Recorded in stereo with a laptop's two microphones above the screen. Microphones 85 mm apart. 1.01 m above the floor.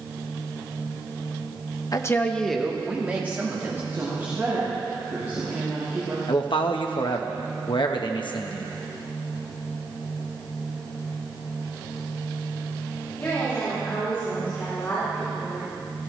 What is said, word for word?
I tell you, we make some of them so much better. We'll follow you forever, wherever they may send you.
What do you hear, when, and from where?
1.9 s a woman speaking: 45° left (ahead or behind), 0.6 m; by 3.8 s 25° right (ahead or behind), 1.9 m
3.9 s a woman speaking: 30° right (ahead or behind), 2 m
6.3 s a man speaking: 70° left (ahead or behind), 0.9 m
13.2 s a woman speaking: 30° left (ahead or behind), 3 m